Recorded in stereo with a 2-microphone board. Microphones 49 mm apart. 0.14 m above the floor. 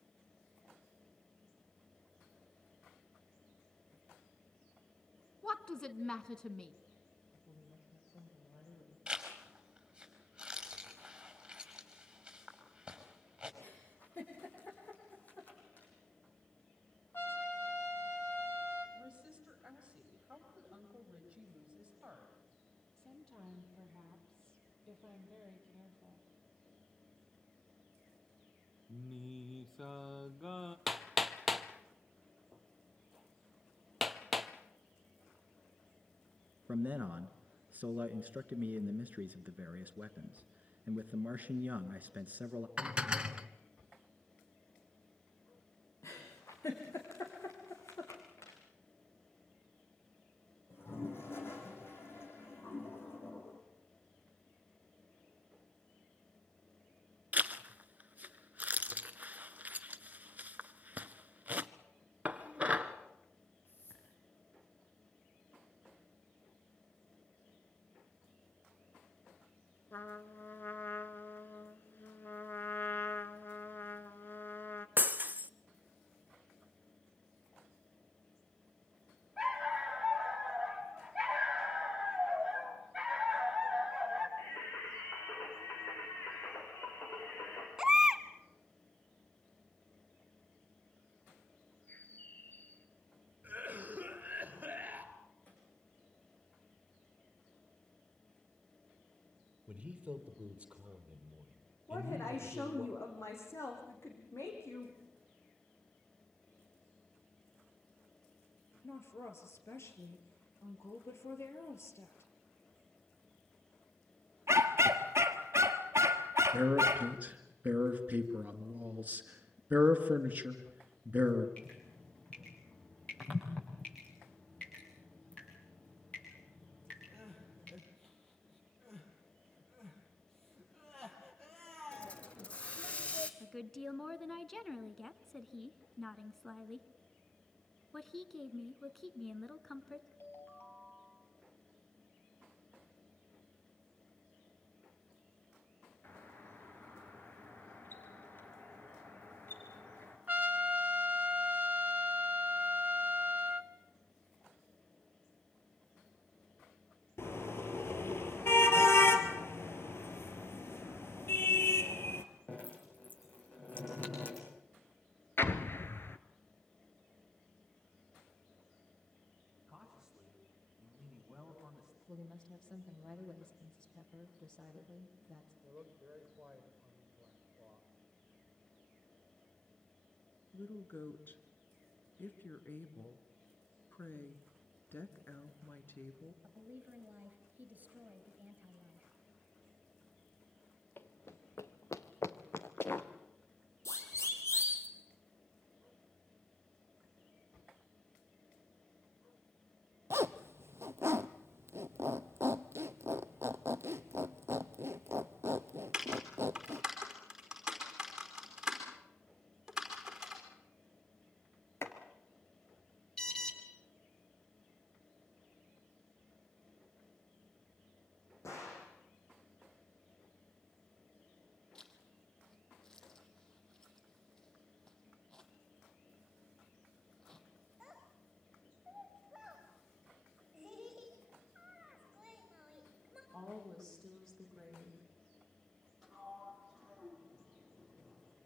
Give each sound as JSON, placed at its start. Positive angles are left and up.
{"t": 5.4, "sound": "a woman speaking", "side_deg": 15, "distance_m": 1.3}
{"t": 7.5, "sound": "a woman speaking", "side_deg": 75, "distance_m": 5.5}
{"t": 9.1, "sound": "a zipper", "side_deg": -15, "distance_m": 5.0}
{"t": 13.6, "sound": "a giggle", "side_deg": 40, "distance_m": 6.0}
{"t": 17.1, "sound": "a trumpet", "side_deg": 50, "distance_m": 3.5}
{"t": 18.9, "sound": "a woman speaking", "side_deg": -15, "distance_m": 4.5}
{"t": 23.0, "sound": "a woman speaking", "side_deg": 15, "distance_m": 4.5}
{"t": 28.9, "sound": "singing", "side_deg": 5, "distance_m": 1.0}
{"t": 30.9, "sound": "hammering", "side_deg": 0, "distance_m": 1.1}
{"t": 36.7, "sound": "a man speaking", "side_deg": -35, "distance_m": 1.5}
{"t": 42.8, "sound": "dishes clattering", "side_deg": -20, "distance_m": 1.1}
{"t": 46.0, "sound": "a giggle", "side_deg": 85, "distance_m": 4.5}
{"t": 50.7, "sound": "a toilet flushing", "side_deg": 55, "distance_m": 4.0}
{"t": 57.3, "sound": "a zipper", "side_deg": -35, "distance_m": 0.7}
{"t": 62.2, "sound": "dishes clattering", "side_deg": -25, "distance_m": 1.3}
{"t": 63.6, "sound": "a whoosh", "side_deg": 50, "distance_m": 6.0}
{"t": 69.9, "sound": "a trumpet", "side_deg": 45, "distance_m": 0.9}
{"t": 75.0, "sound": "breaking glass", "side_deg": -40, "distance_m": 0.6}
{"t": 79.4, "sound": "a dog barking", "side_deg": 0, "distance_m": 6.0}
{"t": 84.4, "sound": "singing", "side_deg": 50, "distance_m": 6.5}
{"t": 87.8, "sound": "a baby crying", "side_deg": -10, "distance_m": 1.1}
{"t": 91.9, "sound": "a bird", "side_deg": 40, "distance_m": 1.6}
{"t": 93.4, "sound": "a cough", "side_deg": -35, "distance_m": 2.5}
{"t": 95.5, "sound": "a snare drum", "side_deg": 35, "distance_m": 7.5}
{"t": 99.7, "sound": "a man speaking", "side_deg": -25, "distance_m": 3.5}
{"t": 101.9, "sound": "a woman speaking", "side_deg": 65, "distance_m": 6.5}
{"t": 108.8, "sound": "a woman speaking", "side_deg": 65, "distance_m": 3.0}
{"t": 114.5, "sound": "a dog barking", "side_deg": -70, "distance_m": 1.5}
{"t": 116.5, "sound": "a man speaking", "side_deg": -30, "distance_m": 2.0}
{"t": 121.6, "sound": "dripping", "side_deg": 25, "distance_m": 5.5}
{"t": 127.1, "sound": "crying", "side_deg": 10, "distance_m": 4.5}
{"t": 131.9, "sound": "a hiss", "side_deg": 25, "distance_m": 1.4}
{"t": 133.4, "sound": "a woman speaking", "side_deg": 5, "distance_m": 1.2}
{"t": 140.2, "sound": "a ringtone", "side_deg": 50, "distance_m": 2.5}
{"t": 146.0, "sound": "a doorbell", "side_deg": 45, "distance_m": 3.5}
{"t": 150.3, "sound": "a trumpet", "side_deg": -35, "distance_m": 1.1}
{"t": 157.2, "sound": "a car horn", "side_deg": 60, "distance_m": 2.0}
{"t": 162.5, "sound": "dripping", "side_deg": 35, "distance_m": 6.5}
{"t": 165.4, "sound": "an explosion", "side_deg": 55, "distance_m": 1.0}
{"t": 169.7, "sound": "a man speaking", "side_deg": -10, "distance_m": 6.5}
{"t": 172.1, "sound": "a woman speaking", "side_deg": 15, "distance_m": 5.0}
{"t": 175.6, "sound": "a man speaking", "side_deg": -15, "distance_m": 5.0}
{"t": 180.5, "sound": "a woman speaking", "side_deg": 45, "distance_m": 1.8}
{"t": 186.4, "sound": "a woman speaking", "side_deg": -30, "distance_m": 3.0}
{"t": 191.0, "sound": "running footsteps", "side_deg": 45, "distance_m": 1.5}
{"t": 193.8, "sound": "a siren", "side_deg": 75, "distance_m": 4.0}
{"t": 200.1, "sound": "a zipper", "side_deg": -60, "distance_m": 0.7}
{"t": 205.9, "sound": "typing on a keyboard", "side_deg": -10, "distance_m": 5.0}
{"t": 211.8, "sound": "chopping", "side_deg": 60, "distance_m": 2.0}
{"t": 213.2, "sound": "an alarm", "side_deg": 10, "distance_m": 4.0}
{"t": 218.4, "sound": "a gunshot", "side_deg": 75, "distance_m": 8.5}
{"t": 221.8, "sound": "a zipper", "side_deg": 10, "distance_m": 2.5}
{"t": 227.8, "sound": "a child speaking", "side_deg": -10, "distance_m": 6.5}
{"t": 233.3, "sound": "a woman speaking", "side_deg": 10, "distance_m": 8.0}
{"t": 236.0, "sound": "a sliding door", "side_deg": 5, "distance_m": 7.0}